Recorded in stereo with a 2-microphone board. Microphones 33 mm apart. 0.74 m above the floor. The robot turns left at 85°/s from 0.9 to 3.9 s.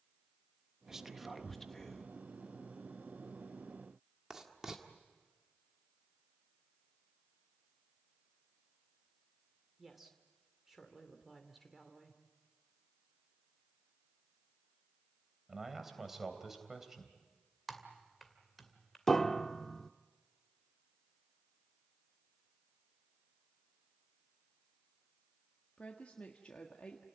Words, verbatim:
History follows the view. Yes, shortly replied Mister Galloway. And I ask myself this question. Bred this mixture over eight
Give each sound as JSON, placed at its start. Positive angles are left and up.
{"t": 0.9, "sound": "whispering", "side_deg": -15, "distance_m": 0.8}
{"t": 4.3, "sound": "writing", "side_deg": -15, "distance_m": 1.8}
{"t": 9.8, "sound": "a woman speaking", "side_deg": -10, "distance_m": 2.0}
{"t": 15.5, "sound": "a man speaking", "side_deg": -10, "distance_m": 3.0}
{"t": 17.7, "sound": "typing on a keyboard", "side_deg": 0, "distance_m": 2.0}
{"t": 19.1, "sound": "a piano", "side_deg": 10, "distance_m": 0.6}
{"t": 25.8, "sound": "a woman speaking", "side_deg": 40, "distance_m": 1.6}